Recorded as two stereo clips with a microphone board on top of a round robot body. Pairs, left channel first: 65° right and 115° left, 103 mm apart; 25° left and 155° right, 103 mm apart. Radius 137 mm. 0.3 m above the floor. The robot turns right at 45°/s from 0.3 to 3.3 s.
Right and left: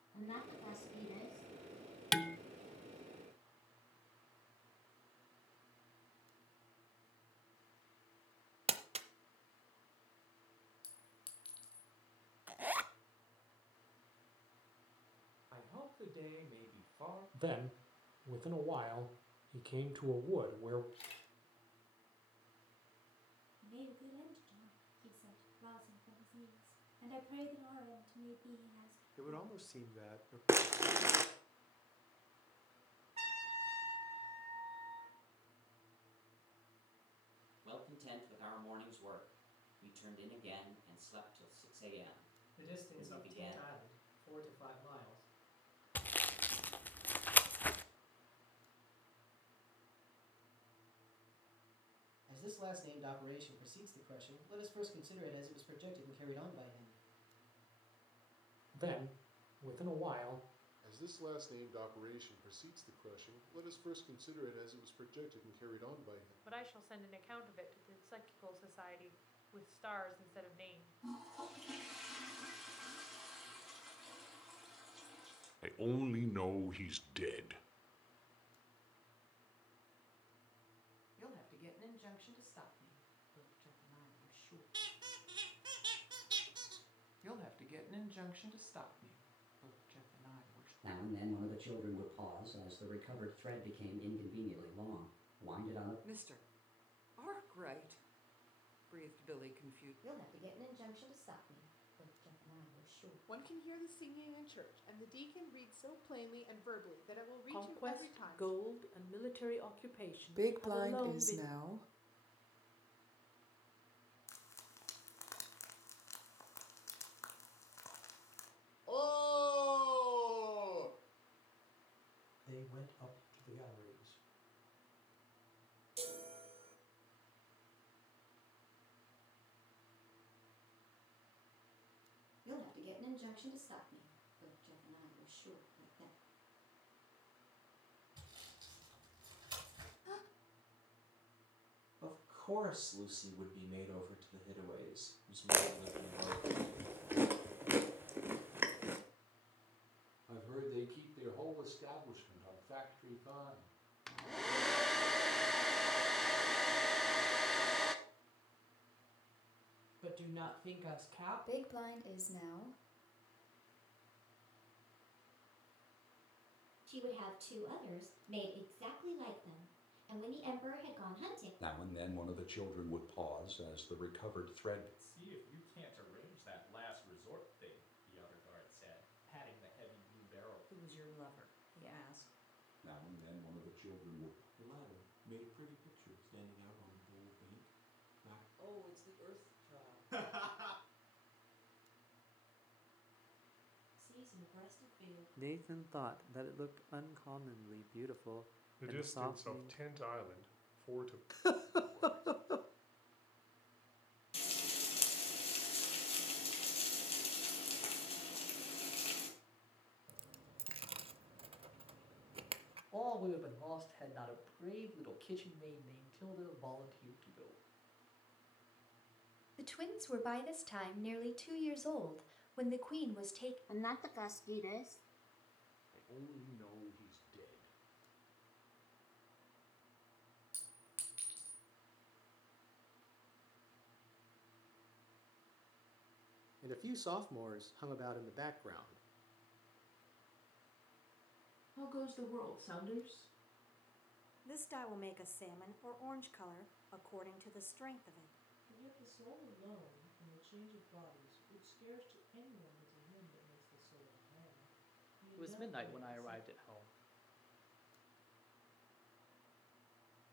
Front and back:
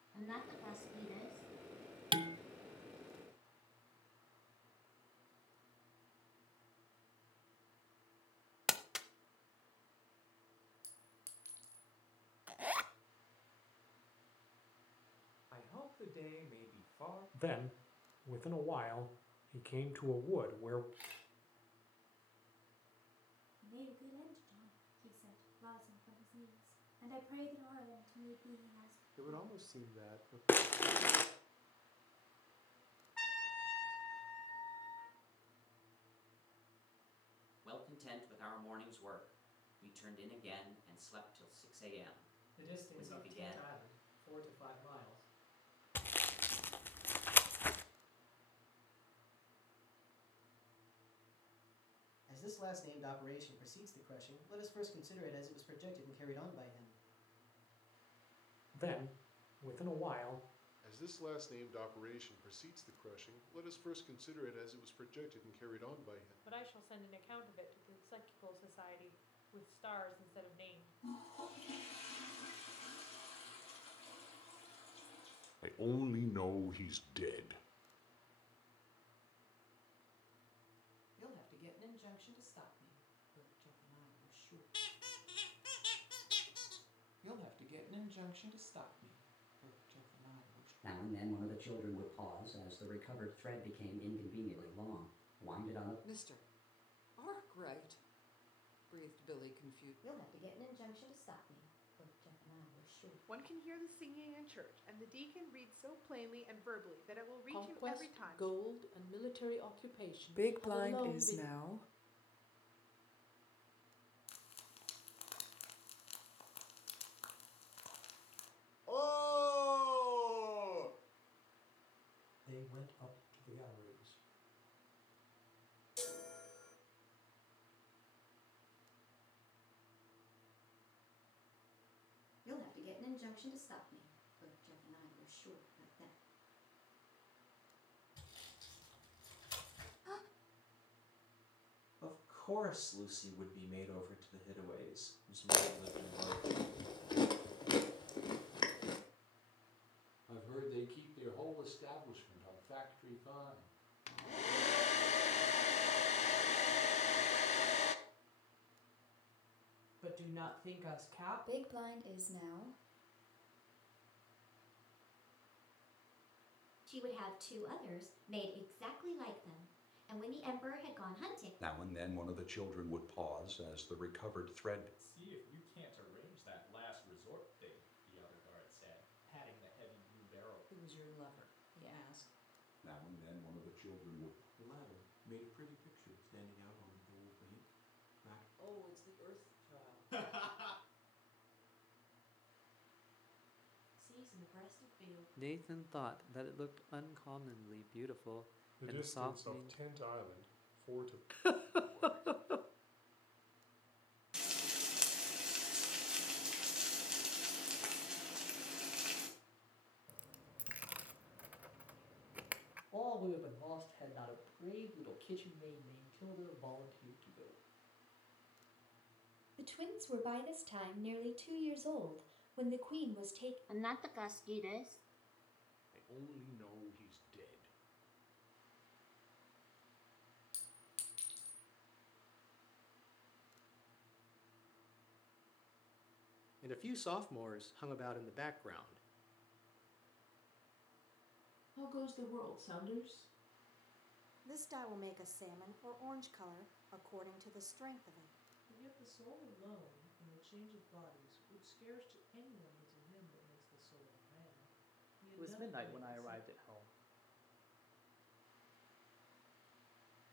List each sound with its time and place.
0.1 s a woman speaking: 65° right, 8 m; by 1.5 s 10° right, 8 m
2.1 s dishes clattering: 155° right, 0.7 m; by 2.4 s 140° right, 0.7 m
8.7 s crumpling: 115° left, 0.8 m
10.8 s a clink: 95° right, 1.7 m
12.5 s a zipper: 155° left, 0.8 m
15.5 s a man speaking: 75° left, 1.8 m
17.3 s a man speaking: 90° left, 1.5 m
20.9 s a camera shutter: 85° right, 4 m
23.6 s a woman speaking: 145° left, 5.5 m
29.2 s a man speaking: 155° right, 1.8 m
30.5 s crumpling: 75° left, 1.3 m
33.2 s a trumpet: 105° left, 4.5 m
37.6 s a man speaking: 115° left, 5.5 m
42.6 s a man speaking: 20° right, 6 m
46.0 s sawing: 15° right, 0.8 m
52.3 s a man speaking: 80° left, 3 m
58.7 s a man speaking: 80° left, 2 m
60.8 s a man speaking: 105° left, 2 m
66.5 s a woman speaking: 30° left, 2.0 m
71.0 s a toilet flushing: 25° left, 4.5 m
75.6 s a man speaking: 30° left, 1.0 m
81.2 s a woman speaking: 10° left, 4.5 m
84.7 s a squeak: 65° left, 0.9 m
87.2 s a woman speaking: 170° right, 2.5 m
90.8 s a man speaking: 95° left, 3.5 m
96.0 s a woman speaking: 45° left, 1.5 m
100.0 s a woman speaking: 65° left, 2.0 m
103.3 s a woman speaking: 80° right, 1.4 m
107.5 s a woman speaking: straight ahead, 2 m
110.4 s a woman speaking: 80° left, 1.4 m
114.3 s frying: 5° right, 1.3 m
118.9 s a shout: 40° right, 1.7 m
122.5 s a man speaking: 15° right, 4 m
126.0 s a chime: 105° left, 1.5 m
132.4 s a woman speaking: 80° left, 6.5 m
138.2 s sawing: 70° left, 8 m
140.1 s a gasp: 70° right, 0.5 m
142.0 s a man speaking: 75° left, 6.5 m
145.5 s chewing: 50° left, 1.7 m
150.3 s a man speaking: 60° left, 6 m
154.1 s a hair dryer: 20° left, 0.7 m
160.0 s a woman speaking: 145° left, 5 m
161.5 s a woman speaking: 115° right, 2 m
166.9 s a woman speaking: 115° left, 5.5 m
171.6 s a man speaking: 60° right, 2.5 m
175.0 s a man speaking: 5° left, 3.5 m
180.7 s a woman speaking: straight ahead, 2.0 m
182.8 s a man speaking: 75° left, 6 m
184.6 s a man speaking: 85° left, 5 m
188.6 s a woman speaking: 70° left, 7 m
190.1 s laughter: 55° left, 5 m
194.0 s a woman speaking: 120° left, 5 m
195.4 s a man speaking: 105° left, 0.9 m
198.8 s a man speaking: 170° right, 2.0 m
201.3 s laughter: 45° right, 1.0 m
204.3 s frying: 75° right, 3 m
210.1 s a dropped coin: 130° left, 0.7 m
212.9 s a man speaking: 20° left, 3.5 m
219.6 s a woman speaking: 150° right, 2 m
223.7 s a woman speaking: 85° right, 1.4 m
225.9 s a man speaking: 60° right, 1.7 m
230.5 s a clink: 45° left, 3 m
236.6 s a man speaking: 105° left, 1.2 m
241.8 s a woman speaking: 5° left, 4.5 m
244.4 s a woman speaking: 125° right, 1.4 m
248.7 s a woman speaking: 115° left, 5.5 m
255.4 s a man speaking: 150° right, 1.2 m